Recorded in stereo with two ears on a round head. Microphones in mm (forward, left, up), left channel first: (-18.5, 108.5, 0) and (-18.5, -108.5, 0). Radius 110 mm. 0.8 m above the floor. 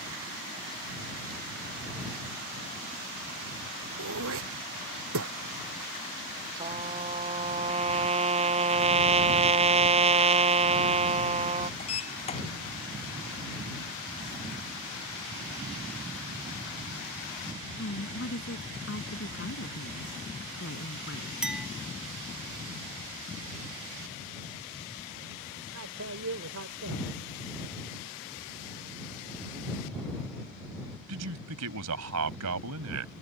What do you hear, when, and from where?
4.0 s throat clearing: 70° right (ahead or behind)
6.6 s a trumpet: 30° right (ahead or behind)
11.8 s a sliding door: 30° left (ahead or behind)
17.8 s a woman speaking: 50° left (ahead or behind)
21.4 s a clink: 5° right (ahead or behind)
25.7 s a man speaking: 65° right (ahead or behind)
31.1 s a man speaking: 80° right